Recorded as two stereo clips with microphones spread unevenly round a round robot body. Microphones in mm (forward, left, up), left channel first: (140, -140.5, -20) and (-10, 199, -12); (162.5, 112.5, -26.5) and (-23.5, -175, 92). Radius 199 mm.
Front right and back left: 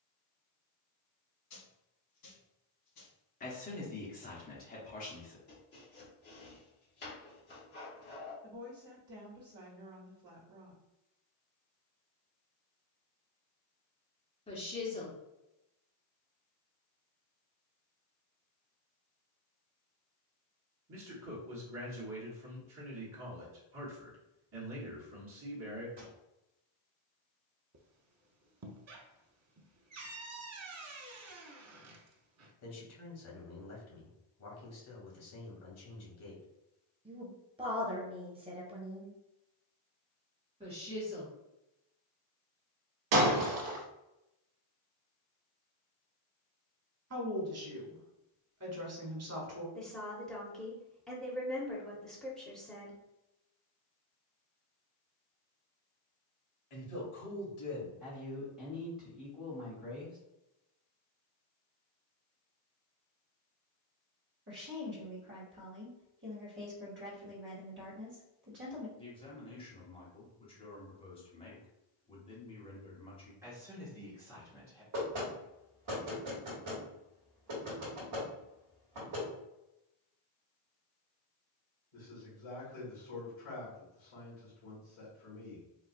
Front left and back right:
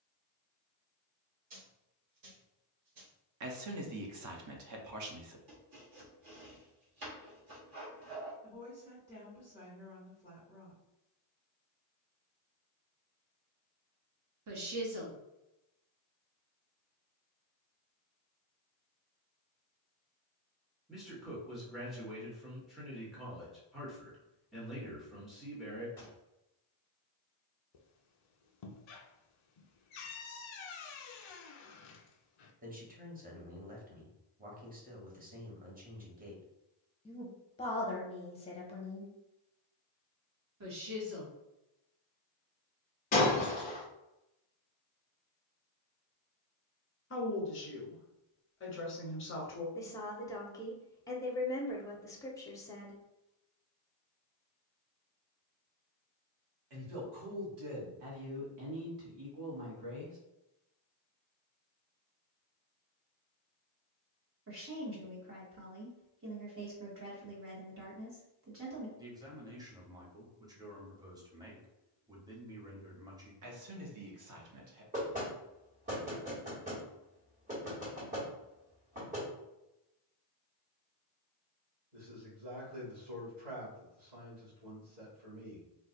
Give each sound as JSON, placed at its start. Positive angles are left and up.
{"t": 1.5, "sound": "a dropped coin", "azimuth_deg": -110, "distance_m": 1.9}
{"t": 3.4, "sound": "a man speaking", "azimuth_deg": -100, "distance_m": 0.7}
{"t": 5.5, "sound": "chopping", "azimuth_deg": -110, "distance_m": 1.4}
{"t": 8.4, "sound": "a woman speaking", "azimuth_deg": 145, "distance_m": 1.3}
{"t": 14.5, "sound": "a woman speaking", "azimuth_deg": -125, "distance_m": 0.9}
{"t": 20.9, "sound": "a man speaking", "azimuth_deg": 110, "distance_m": 1.1}
{"t": 26.0, "sound": "a pop", "azimuth_deg": 90, "distance_m": 1.4}
{"t": 27.7, "sound": "a squeak", "azimuth_deg": 75, "distance_m": 0.6}
{"t": 32.6, "sound": "a man speaking", "azimuth_deg": -40, "distance_m": 1.2}
{"t": 37.0, "sound": "a woman speaking", "azimuth_deg": 45, "distance_m": 0.9}
{"t": 40.6, "sound": "a woman speaking", "azimuth_deg": -170, "distance_m": 1.1}
{"t": 43.1, "sound": "breaking glass", "azimuth_deg": 135, "distance_m": 0.8}
{"t": 47.1, "sound": "a woman speaking", "azimuth_deg": 70, "distance_m": 1.4}
{"t": 49.8, "sound": "a woman speaking", "azimuth_deg": 20, "distance_m": 0.7}
{"t": 56.7, "sound": "a man speaking", "azimuth_deg": -100, "distance_m": 1.9}
{"t": 58.0, "sound": "a man speaking", "azimuth_deg": -160, "distance_m": 1.2}
{"t": 64.5, "sound": "a woman speaking", "azimuth_deg": 170, "distance_m": 1.2}
{"t": 69.0, "sound": "a man speaking", "azimuth_deg": -10, "distance_m": 1.0}
{"t": 73.4, "sound": "a man speaking", "azimuth_deg": -165, "distance_m": 0.8}
{"t": 74.9, "sound": "knocking", "azimuth_deg": 155, "distance_m": 1.5}
{"t": 81.9, "sound": "a man speaking", "azimuth_deg": -85, "distance_m": 2.0}